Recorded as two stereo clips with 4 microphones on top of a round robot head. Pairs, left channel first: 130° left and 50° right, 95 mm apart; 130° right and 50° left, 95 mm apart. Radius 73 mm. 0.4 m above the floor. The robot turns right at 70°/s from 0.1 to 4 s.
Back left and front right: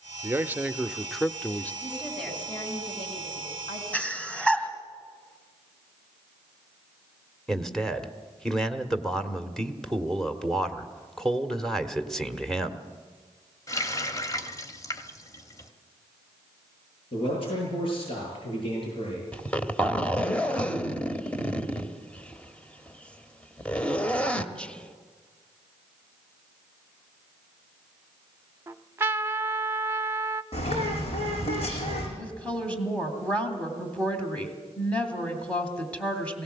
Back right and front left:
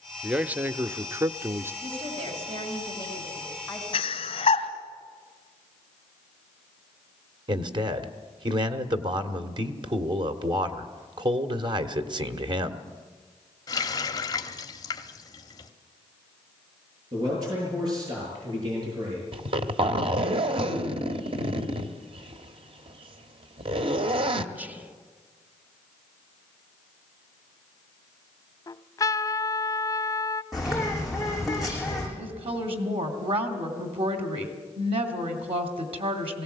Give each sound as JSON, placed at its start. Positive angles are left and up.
{"t": 0.2, "sound": "a man speaking", "azimuth_deg": -25, "distance_m": 0.8}
{"t": 1.8, "sound": "a woman speaking", "azimuth_deg": 15, "distance_m": 4.5}
{"t": 3.9, "sound": "breathing", "azimuth_deg": -155, "distance_m": 3.0}
{"t": 7.5, "sound": "a man speaking", "azimuth_deg": 45, "distance_m": 1.6}
{"t": 13.7, "sound": "a running tap", "azimuth_deg": -175, "distance_m": 1.6}
{"t": 17.1, "sound": "a man speaking", "azimuth_deg": 100, "distance_m": 8.0}
{"t": 19.3, "sound": "a zipper", "azimuth_deg": 55, "distance_m": 1.4}
{"t": 24.6, "sound": "whispering", "azimuth_deg": 75, "distance_m": 1.0}
{"t": 28.7, "sound": "a trumpet", "azimuth_deg": -105, "distance_m": 0.9}
{"t": 30.5, "sound": "a bird", "azimuth_deg": 140, "distance_m": 8.0}
{"t": 32.2, "sound": "a woman speaking", "azimuth_deg": 55, "distance_m": 2.5}